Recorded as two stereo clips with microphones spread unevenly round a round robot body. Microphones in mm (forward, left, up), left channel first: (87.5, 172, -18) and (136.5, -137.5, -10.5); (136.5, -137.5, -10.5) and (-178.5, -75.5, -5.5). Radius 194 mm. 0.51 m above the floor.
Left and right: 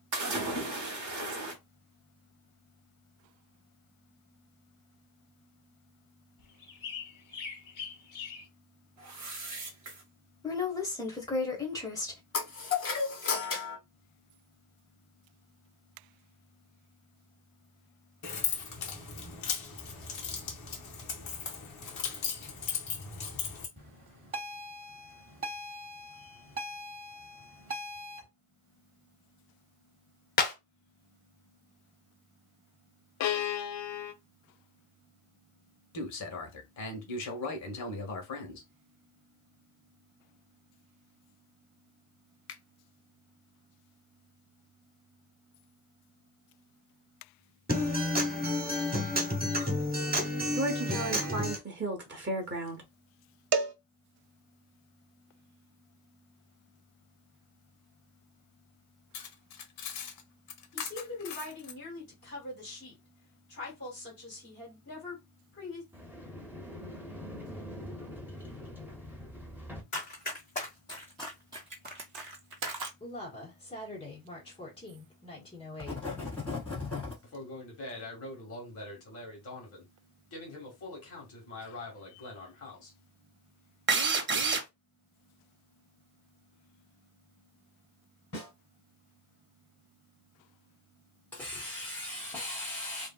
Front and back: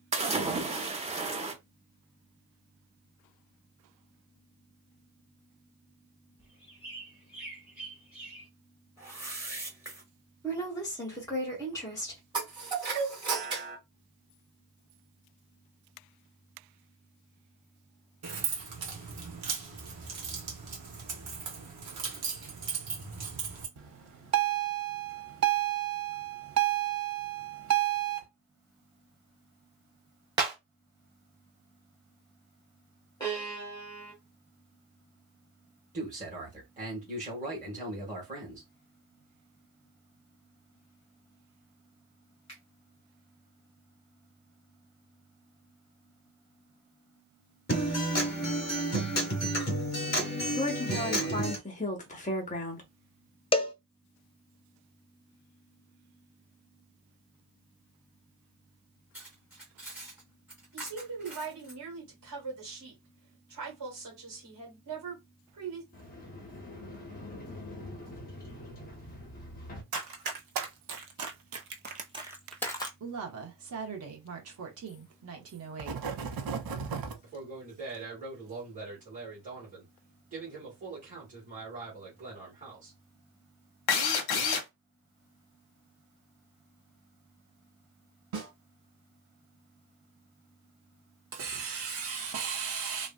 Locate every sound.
0.1 s a splash: 120° right, 0.8 m
6.4 s a bird: 85° left, 1.0 m
9.0 s a whoosh: 110° right, 1.2 m
10.4 s a woman speaking: 45° left, 0.8 m
12.3 s a chime: 95° left, 1.5 m
18.2 s keys jangling: 130° left, 0.7 m
23.8 s a bell: 150° right, 1.2 m
30.4 s a clap: 105° left, 0.7 m
33.2 s a violin: 70° left, 0.6 m
35.9 s a man speaking: 105° left, 1.0 m
42.5 s a finger snap: 60° left, 0.8 m
47.7 s a guitar: 40° right, 1.4 m
50.6 s a woman speaking: 60° right, 0.7 m
53.5 s a cowbell: 85° right, 0.6 m
59.1 s cutlery clinking: 85° left, 0.7 m
60.7 s a woman speaking: 145° left, 1.8 m
65.9 s a sliding door: straight ahead, 0.6 m
69.9 s running footsteps: 160° left, 1.4 m; by 72.9 s 85° right, 0.9 m
73.0 s a woman speaking: 165° left, 0.8 m
75.8 s writing: 175° right, 0.8 m
77.2 s a man speaking: 110° left, 1.4 m
83.9 s a drill: 20° right, 0.6 m
88.3 s a snare drum: 155° left, 1.9 m
91.3 s a hiss: straight behind, 0.8 m